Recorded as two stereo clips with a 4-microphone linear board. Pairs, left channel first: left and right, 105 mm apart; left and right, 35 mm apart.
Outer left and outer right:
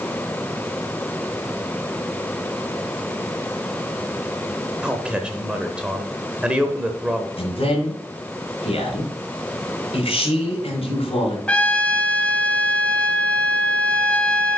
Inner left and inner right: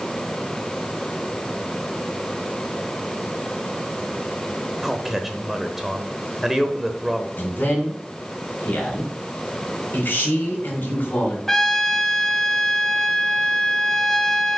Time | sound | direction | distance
4.8 | a man speaking | 10° right (ahead or behind) | 1.0 m
7.4 | a man speaking | 70° left (ahead or behind) | 2.5 m
11.5 | a trumpet | 15° left (ahead or behind) | 0.5 m